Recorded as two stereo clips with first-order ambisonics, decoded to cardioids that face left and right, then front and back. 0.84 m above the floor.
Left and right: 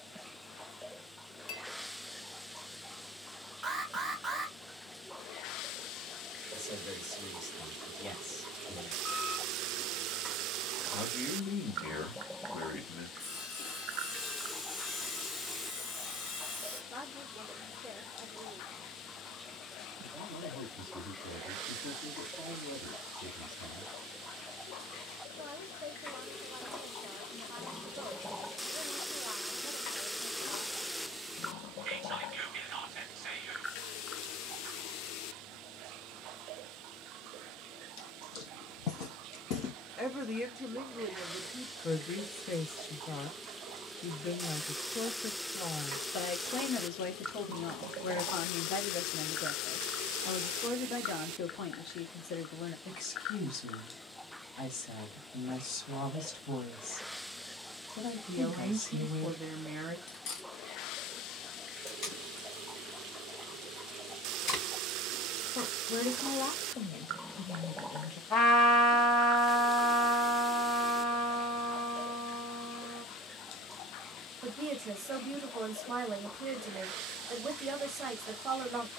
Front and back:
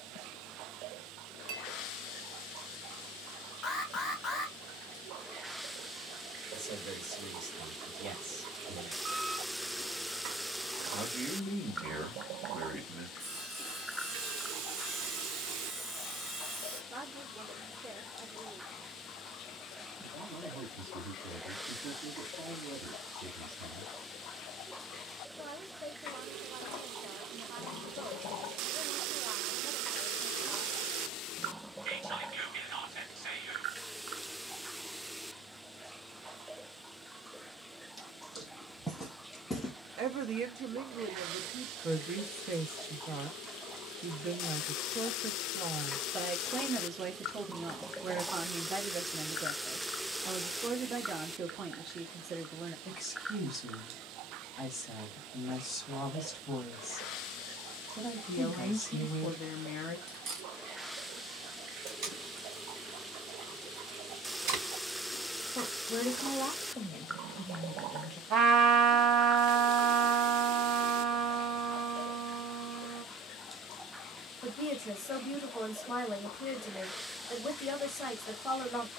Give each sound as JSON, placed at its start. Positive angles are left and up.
{"t": 1.5, "sound": "a clink", "azimuth_deg": 135, "distance_m": 0.6}
{"t": 3.6, "sound": "an alarm", "azimuth_deg": -40, "distance_m": 0.8}
{"t": 6.5, "sound": "a man speaking", "azimuth_deg": 140, "distance_m": 2.0}
{"t": 9.1, "sound": "a squeak", "azimuth_deg": 140, "distance_m": 2.0}
{"t": 10.9, "sound": "a man speaking", "azimuth_deg": 105, "distance_m": 1.3}
{"t": 13.2, "sound": "sawing", "azimuth_deg": 110, "distance_m": 2.5}
{"t": 16.9, "sound": "a woman speaking", "azimuth_deg": 155, "distance_m": 1.2}
{"t": 20.0, "sound": "a man speaking", "azimuth_deg": 140, "distance_m": 2.5}
{"t": 25.4, "sound": "a woman speaking", "azimuth_deg": 140, "distance_m": 2.5}
{"t": 31.9, "sound": "whispering", "azimuth_deg": -135, "distance_m": 1.1}
{"t": 38.0, "sound": "footsteps", "azimuth_deg": 100, "distance_m": 2.0}
{"t": 40.0, "sound": "a woman speaking", "azimuth_deg": 165, "distance_m": 1.0}
{"t": 41.8, "sound": "a woman speaking", "azimuth_deg": 130, "distance_m": 0.7}
{"t": 46.1, "sound": "a woman speaking", "azimuth_deg": 115, "distance_m": 1.0}
{"t": 52.9, "sound": "a woman speaking", "azimuth_deg": 105, "distance_m": 1.7}
{"t": 58.3, "sound": "a woman speaking", "azimuth_deg": -30, "distance_m": 0.9}
{"t": 60.1, "sound": "cutlery clinking", "azimuth_deg": 125, "distance_m": 0.7}
{"t": 61.9, "sound": "tape being pulled", "azimuth_deg": 145, "distance_m": 1.8}
{"t": 65.5, "sound": "a woman speaking", "azimuth_deg": 75, "distance_m": 0.8}
{"t": 68.3, "sound": "a trumpet", "azimuth_deg": 145, "distance_m": 2.0}
{"t": 74.4, "sound": "a woman speaking", "azimuth_deg": -70, "distance_m": 0.9}